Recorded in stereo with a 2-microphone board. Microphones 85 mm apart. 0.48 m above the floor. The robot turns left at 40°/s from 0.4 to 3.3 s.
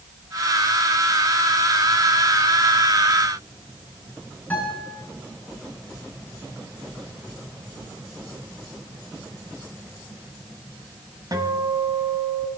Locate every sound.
4.5 s a guitar: 20° left (ahead or behind), 7 m
11.3 s a guitar: 45° right (ahead or behind), 2 m